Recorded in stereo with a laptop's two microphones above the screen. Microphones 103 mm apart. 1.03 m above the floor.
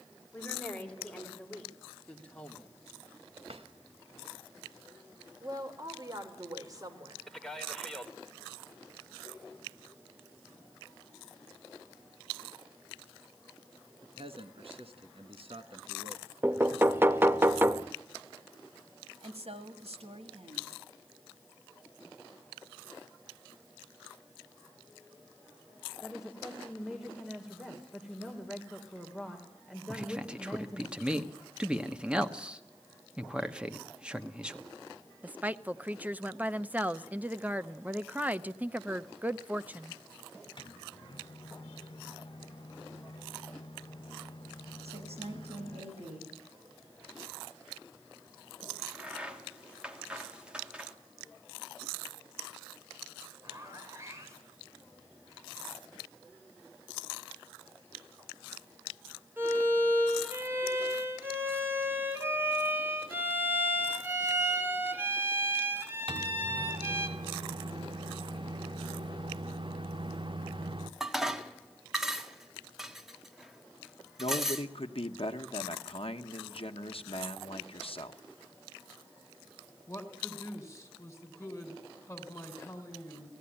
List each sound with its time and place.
0.3 s a woman speaking: 10° left (ahead or behind), 4.5 m
2.1 s a man speaking: 10° left (ahead or behind), 2.5 m
3.5 s a drawer: 75° right (ahead or behind), 1.1 m
5.4 s a woman speaking: 35° right (ahead or behind), 3.5 m
7.3 s a man speaking: 5° left (ahead or behind), 3.5 m
14.0 s a man speaking: 65° right (ahead or behind), 1.5 m
16.4 s knocking: 20° right (ahead or behind), 0.5 m
19.2 s a woman speaking: 80° right, 1.8 m
26.0 s a woman speaking: 5° right (ahead or behind), 4 m
29.9 s a man speaking: 10° right (ahead or behind), 1.3 m
35.2 s a woman speaking: 15° right (ahead or behind), 0.8 m
40.6 s a microwave: 50° left (ahead or behind), 0.7 m
44.8 s a woman speaking: 80° right, 7.5 m
48.8 s a crack: 10° right (ahead or behind), 2.5 m
53.4 s a zipper: 25° right (ahead or behind), 5 m
59.4 s a violin: 20° right (ahead or behind), 3.5 m
66.1 s a microwave: 55° right (ahead or behind), 0.6 m
71.0 s dishes clattering: 5° right (ahead or behind), 1.5 m
74.2 s a man speaking: 65° left (ahead or behind), 1.1 m
79.9 s a woman speaking: 25° left (ahead or behind), 5 m